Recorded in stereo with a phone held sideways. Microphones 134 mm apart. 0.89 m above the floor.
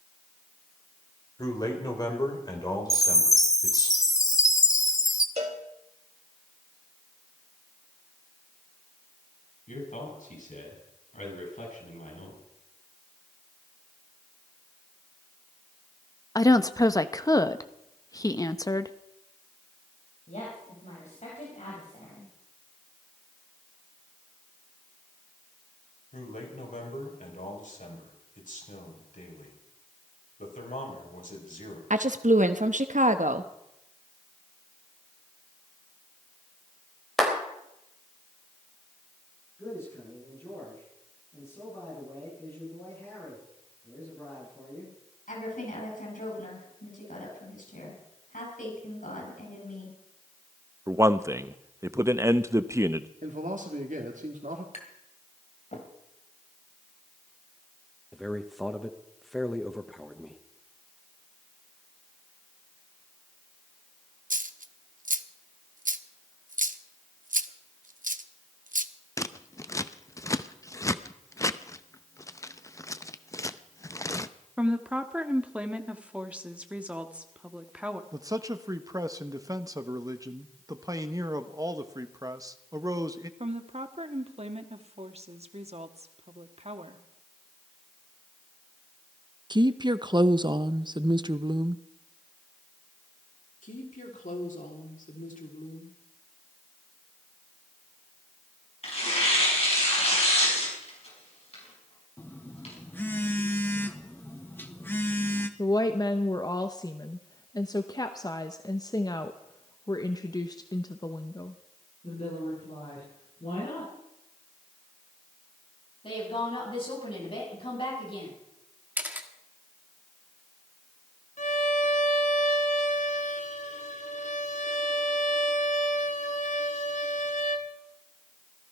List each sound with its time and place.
1.4 s a man speaking: 30° left (ahead or behind), 3.5 m
2.9 s a chime: 25° left (ahead or behind), 1.4 m
5.4 s a cowbell: 55° right (ahead or behind), 2 m
9.7 s a man speaking: 75° left (ahead or behind), 6.5 m
16.4 s a woman speaking: 25° left (ahead or behind), 0.8 m
20.3 s a woman speaking: 60° left (ahead or behind), 4 m
26.1 s a man speaking: 70° left (ahead or behind), 4.5 m
31.9 s a woman speaking: 70° right (ahead or behind), 0.8 m
37.2 s a clap: centre (ahead or behind), 4.5 m
39.6 s a man speaking: 20° left (ahead or behind), 9 m
45.3 s a woman speaking: 80° left, 8 m
50.9 s a man speaking: 20° right (ahead or behind), 0.7 m
53.2 s a man speaking: 70° right (ahead or behind), 1.7 m
54.7 s tapping: 60° left (ahead or behind), 2 m
58.1 s a man speaking: centre (ahead or behind), 0.9 m
64.3 s a dropped coin: 80° right, 0.8 m
69.2 s scissors: 25° left (ahead or behind), 0.6 m
74.6 s a woman speaking: 10° right (ahead or behind), 1.3 m
78.1 s a man speaking: 25° right (ahead or behind), 1.0 m
83.4 s a woman speaking: 50° right (ahead or behind), 1.3 m
89.5 s a woman speaking: 35° right (ahead or behind), 0.6 m
93.6 s a woman speaking: 75° left (ahead or behind), 3 m
98.8 s tearing paper: 50° left (ahead or behind), 6 m
102.2 s a phone buzzing: 15° left (ahead or behind), 1.2 m
105.6 s a woman speaking: 30° left (ahead or behind), 0.8 m
112.0 s a woman speaking: 50° left (ahead or behind), 8.5 m
116.0 s a woman speaking: 40° left (ahead or behind), 7.5 m
119.0 s a camera shutter: 10° right (ahead or behind), 1.6 m
121.4 s a violin: 65° left (ahead or behind), 1.7 m